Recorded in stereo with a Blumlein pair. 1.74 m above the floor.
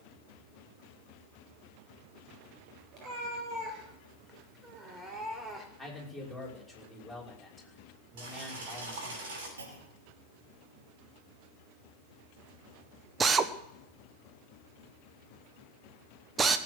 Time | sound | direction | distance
2.9 | a cat meowing | 30° right | 4 m
5.8 | a man speaking | 5° right | 5.5 m
8.2 | boiling | 55° right | 7.5 m
9.6 | a clunk | 70° right | 3 m
13.2 | a drill | 20° right | 1.0 m